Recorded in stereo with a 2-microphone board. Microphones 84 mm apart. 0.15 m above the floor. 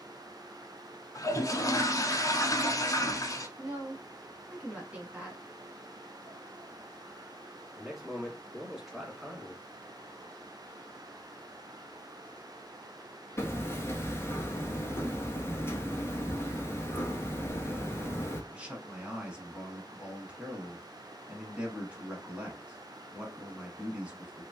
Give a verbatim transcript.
No, I do not think that. The next moment, you almost trod upon me. I shut my eyes involuntarily and endeavored to recollect what were my duties with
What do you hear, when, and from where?
1.1 s a toilet flushing: 40° left (ahead or behind), 0.5 m
3.6 s a woman speaking: 15° right (ahead or behind), 1.0 m
7.8 s a man speaking: 5° right (ahead or behind), 1.3 m
13.4 s hammering: 30° left (ahead or behind), 0.6 m
18.5 s a man speaking: 15° right (ahead or behind), 1.2 m